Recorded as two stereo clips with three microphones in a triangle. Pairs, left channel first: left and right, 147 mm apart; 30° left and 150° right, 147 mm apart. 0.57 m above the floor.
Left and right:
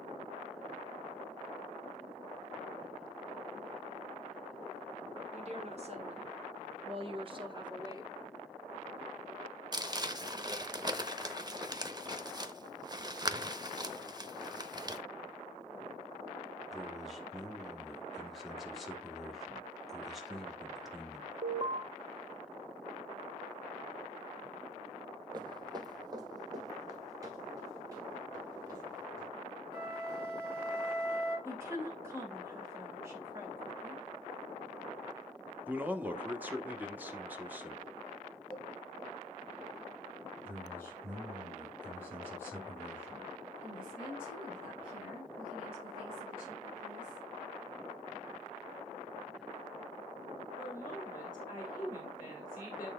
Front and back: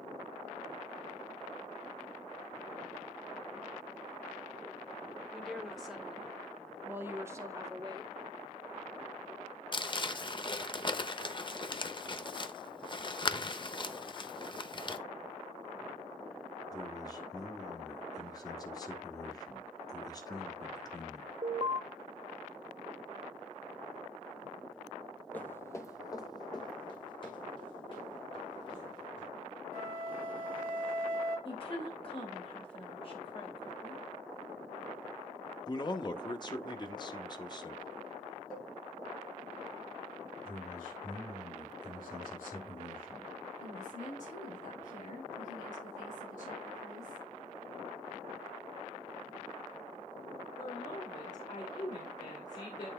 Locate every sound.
5.3 s a woman speaking: 55° right, 1.6 m; by 8.1 s 140° right, 1.0 m
9.7 s crumpling: 30° right, 0.6 m
16.7 s a man speaking: straight ahead, 1.2 m
21.4 s an alarm: 115° right, 0.5 m
25.3 s footsteps: 45° right, 0.7 m; by 29.3 s 20° right, 3 m
29.7 s a flute: 35° left, 4.5 m
31.4 s a woman speaking: 20° right, 2.5 m
35.7 s a man speaking: 15° right, 0.9 m
38.5 s a cowbell: 25° left, 4.5 m
40.5 s a man speaking: 15° left, 4 m
43.6 s a woman speaking: 20° left, 4 m
50.6 s a woman speaking: 35° left, 1.6 m